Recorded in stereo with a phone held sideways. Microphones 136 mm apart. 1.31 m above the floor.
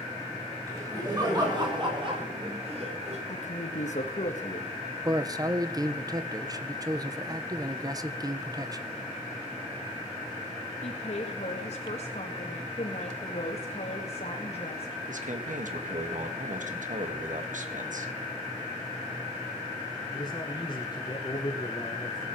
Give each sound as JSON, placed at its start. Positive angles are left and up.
{"t": 0.7, "sound": "laughter", "side_deg": -25, "distance_m": 7.0}
{"t": 3.3, "sound": "a man speaking", "side_deg": 65, "distance_m": 1.7}
{"t": 5.0, "sound": "a man speaking", "side_deg": -30, "distance_m": 1.2}
{"t": 10.8, "sound": "a woman speaking", "side_deg": 55, "distance_m": 1.8}
{"t": 15.1, "sound": "a man speaking", "side_deg": -70, "distance_m": 2.0}
{"t": 20.1, "sound": "a man speaking", "side_deg": 35, "distance_m": 1.7}